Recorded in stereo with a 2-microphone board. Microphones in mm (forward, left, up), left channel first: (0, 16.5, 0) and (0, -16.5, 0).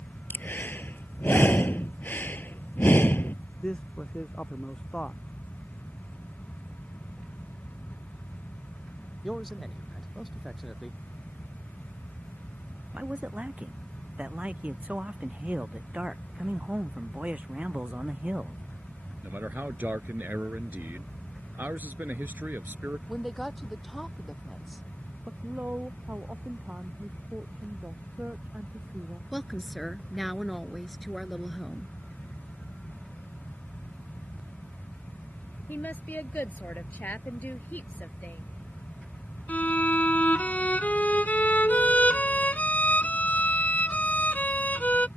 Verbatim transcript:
This was his uppermost thought. Yours in any event, most affectionately. Why was it lacking? That light he had so often hailed at dark, coming home from boyish rambles on the hill. No matter how dark in error indeed, ours has been a history of spirit. When they got to the top of the fence, but lo, how oftentimes misfortune doth search and pursue us. Welcome, sir, now and always, to our little home. He must be a good sort of chap and do heaps of things.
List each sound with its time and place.
0.3 s breathing: 65° left (ahead or behind)
3.6 s a man speaking: 30° left (ahead or behind)
9.2 s a man speaking: centre (ahead or behind)
12.9 s a man speaking: 40° right (ahead or behind)
19.2 s a man speaking: 65° right (ahead or behind)
23.1 s a woman speaking: 5° left (ahead or behind)
25.3 s a woman speaking: 45° right (ahead or behind)
29.3 s a woman speaking: centre (ahead or behind)
35.7 s a woman speaking: 55° left (ahead or behind)
39.5 s a violin: 50° left (ahead or behind)